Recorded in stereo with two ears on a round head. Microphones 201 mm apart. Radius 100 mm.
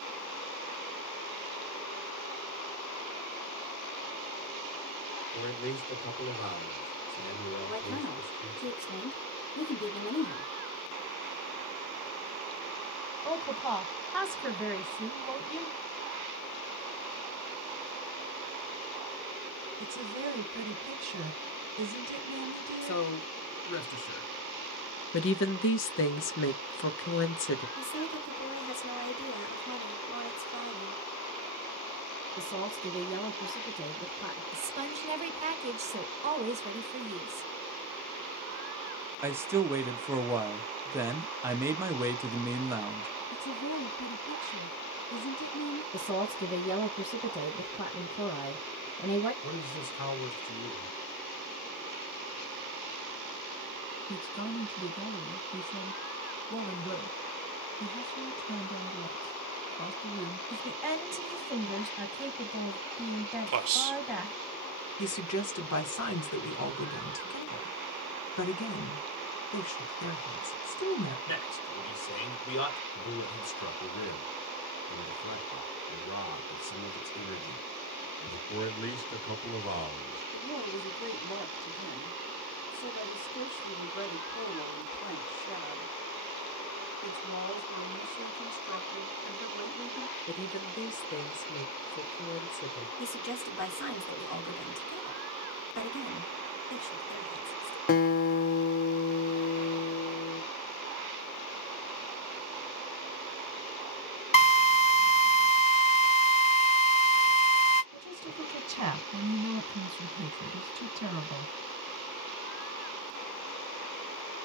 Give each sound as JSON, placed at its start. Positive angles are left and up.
{"t": 5.3, "sound": "a man speaking", "side_deg": 60, "distance_m": 1.7}
{"t": 7.7, "sound": "a woman speaking", "side_deg": 45, "distance_m": 1.7}
{"t": 13.2, "sound": "a woman speaking", "side_deg": 5, "distance_m": 1.3}
{"t": 19.8, "sound": "a woman speaking", "side_deg": -65, "distance_m": 1.1}
{"t": 22.8, "sound": "a man speaking", "side_deg": 70, "distance_m": 0.9}
{"t": 25.1, "sound": "a woman speaking", "side_deg": 60, "distance_m": 0.7}
{"t": 27.8, "sound": "a woman speaking", "side_deg": 60, "distance_m": 1.7}
{"t": 32.4, "sound": "a woman speaking", "side_deg": 15, "distance_m": 1.7}
{"t": 34.5, "sound": "a woman speaking", "side_deg": -30, "distance_m": 0.8}
{"t": 39.2, "sound": "a man speaking", "side_deg": -10, "distance_m": 0.6}
{"t": 43.3, "sound": "a woman speaking", "side_deg": 70, "distance_m": 1.9}
{"t": 45.9, "sound": "a woman speaking", "side_deg": 20, "distance_m": 1.3}
{"t": 49.4, "sound": "a man speaking", "side_deg": 75, "distance_m": 1.4}
{"t": 54.1, "sound": "a woman speaking", "side_deg": 20, "distance_m": 1.8}
{"t": 60.5, "sound": "a woman speaking", "side_deg": 0, "distance_m": 1.2}
{"t": 63.5, "sound": "a man speaking", "side_deg": -65, "distance_m": 0.6}
{"t": 65.0, "sound": "a woman speaking", "side_deg": 75, "distance_m": 1.2}
{"t": 71.3, "sound": "a man speaking", "side_deg": 65, "distance_m": 1.7}
{"t": 73.0, "sound": "a man speaking", "side_deg": 75, "distance_m": 1.1}
{"t": 78.5, "sound": "a man speaking", "side_deg": 65, "distance_m": 1.9}
{"t": 80.3, "sound": "a woman speaking", "side_deg": 55, "distance_m": 1.7}
{"t": 87.0, "sound": "a woman speaking", "side_deg": 55, "distance_m": 1.7}
{"t": 90.3, "sound": "a woman speaking", "side_deg": 35, "distance_m": 0.8}
{"t": 93.0, "sound": "a woman speaking", "side_deg": 55, "distance_m": 1.6}
{"t": 97.9, "sound": "a guitar", "side_deg": 40, "distance_m": 0.6}
{"t": 104.3, "sound": "a drill", "side_deg": 30, "distance_m": 1.6}
{"t": 107.9, "sound": "a woman speaking", "side_deg": -80, "distance_m": 1.2}